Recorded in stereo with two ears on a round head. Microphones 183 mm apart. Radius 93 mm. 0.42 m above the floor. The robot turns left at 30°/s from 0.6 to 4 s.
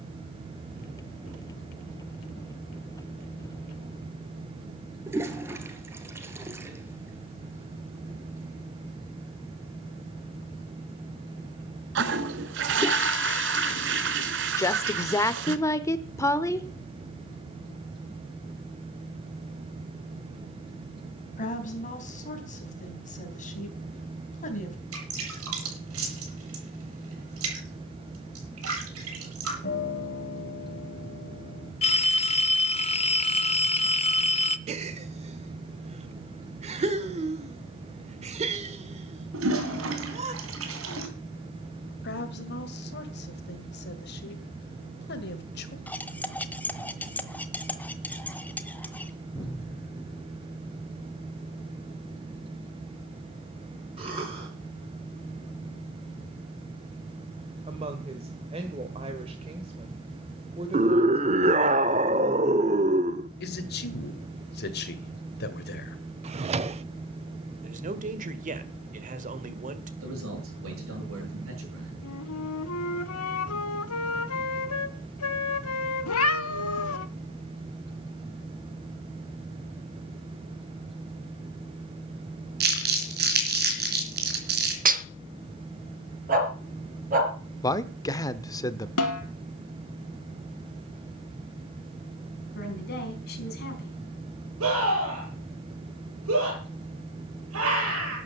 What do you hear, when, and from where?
5.1 s a toilet flushing: 10° right (ahead or behind), 1.5 m
11.9 s a toilet flushing: 60° right (ahead or behind), 0.9 m
14.6 s a woman speaking: 15° left (ahead or behind), 0.9 m
21.4 s a woman speaking: 40° left (ahead or behind), 4 m
24.9 s dripping: 80° right, 8.5 m
29.6 s a guitar: 50° left (ahead or behind), 2.5 m
31.8 s a phone ringing: 30° left (ahead or behind), 0.5 m
34.7 s a gasp: 35° right (ahead or behind), 1.4 m
39.3 s a toilet flushing: 75° right (ahead or behind), 3 m
42.0 s a woman speaking: 55° left (ahead or behind), 1.7 m
45.9 s cutlery clinking: 10° left (ahead or behind), 1.2 m
49.2 s an explosion: 20° right (ahead or behind), 6 m
54.0 s a cough: 25° right (ahead or behind), 3.5 m
57.7 s a woman speaking: 30° right (ahead or behind), 1.4 m
60.7 s a scream: 35° right (ahead or behind), 0.9 m
63.4 s a man speaking: 55° left (ahead or behind), 2 m
66.2 s a drawer: 30° right (ahead or behind), 0.5 m
67.6 s a man speaking: 40° right (ahead or behind), 1.8 m
70.0 s a man speaking: 80° right, 8.5 m
72.0 s a flute: 75° left (ahead or behind), 0.8 m
76.1 s a cat meowing: 75° left (ahead or behind), 0.7 m
82.6 s crumpling: 55° right (ahead or behind), 3.5 m
84.8 s dishes clattering: 40° right (ahead or behind), 0.8 m
86.3 s a dog barking: 40° right (ahead or behind), 4 m
87.6 s a man speaking: 20° left (ahead or behind), 0.8 m
89.0 s a snare drum: 75° left (ahead or behind), 2 m
92.5 s a woman speaking: 55° left (ahead or behind), 4.5 m
94.6 s a scream: 80° right, 8 m